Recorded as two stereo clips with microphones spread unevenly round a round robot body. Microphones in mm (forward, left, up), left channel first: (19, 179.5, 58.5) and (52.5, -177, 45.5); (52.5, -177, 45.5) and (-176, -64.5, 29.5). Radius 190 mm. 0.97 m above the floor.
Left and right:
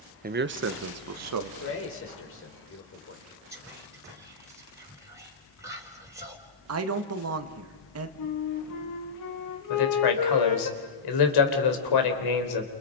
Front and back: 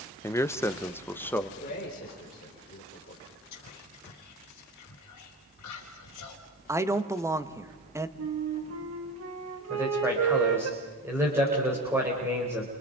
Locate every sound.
0.2 s a man speaking: 100° right, 0.9 m; by 1.5 s 110° right, 1.4 m
1.6 s a man speaking: 40° left, 4.5 m
3.5 s whispering: 5° right, 3.5 m
6.7 s a man speaking: 130° right, 1.6 m
8.2 s a flute: 130° left, 2 m
9.7 s a man speaking: 70° left, 3.5 m